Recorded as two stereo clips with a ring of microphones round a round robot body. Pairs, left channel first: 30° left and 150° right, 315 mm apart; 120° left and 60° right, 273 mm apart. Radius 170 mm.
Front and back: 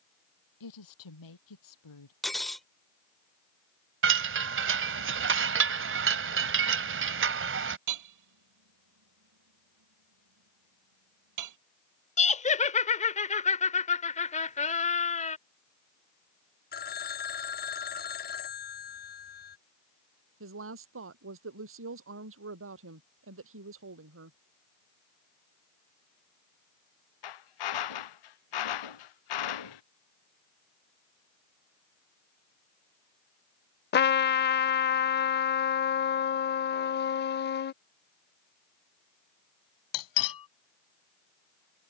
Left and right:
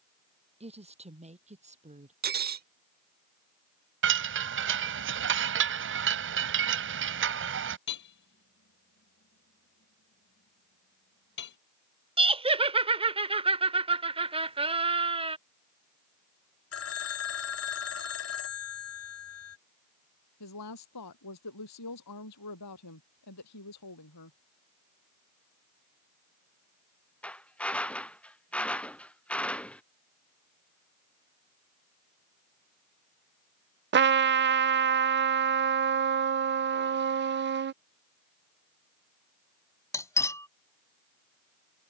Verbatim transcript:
It is to make its brood. His last thought was that Lucille's arms were about him and that he was holding her.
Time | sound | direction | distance
0.6 | a woman speaking | 10° left | ?
2.2 | cutlery clinking | 60° right | ?
4.0 | a chime | 105° right | ?
7.9 | hammering | straight behind | ?
12.2 | laughter | 10° right | ?
16.7 | a phone ringing | 90° left | ?
20.4 | a woman speaking | 160° left | ?
27.2 | a drill | 35° left | ?
33.9 | a trumpet | 20° right | ?
39.9 | cutlery clinking | 40° left | ?